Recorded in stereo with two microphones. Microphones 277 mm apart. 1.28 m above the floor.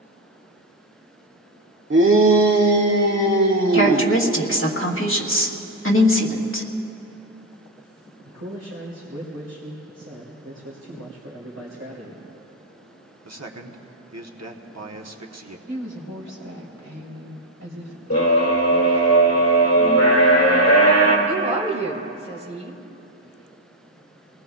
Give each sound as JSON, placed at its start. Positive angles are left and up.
{"t": 1.9, "sound": "a shout", "side_deg": -45, "distance_m": 1.2}
{"t": 3.7, "sound": "a woman speaking", "side_deg": 50, "distance_m": 1.6}
{"t": 8.2, "sound": "a man speaking", "side_deg": -75, "distance_m": 2.5}
{"t": 13.2, "sound": "a man speaking", "side_deg": -75, "distance_m": 1.1}
{"t": 15.7, "sound": "a woman speaking", "side_deg": -70, "distance_m": 3.0}
{"t": 18.1, "sound": "a scream", "side_deg": 65, "distance_m": 2.0}
{"t": 21.3, "sound": "a woman speaking", "side_deg": -25, "distance_m": 1.9}